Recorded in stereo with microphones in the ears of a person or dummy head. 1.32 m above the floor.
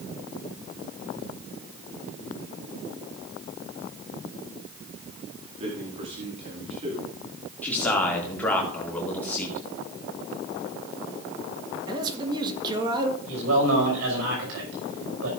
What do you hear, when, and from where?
5.6 s a man speaking: 35° right (ahead or behind), 2 m
7.6 s a man speaking: 10° left (ahead or behind), 2.5 m
11.9 s a man speaking: 30° right (ahead or behind), 1.7 m
13.3 s a man speaking: 80° right, 6 m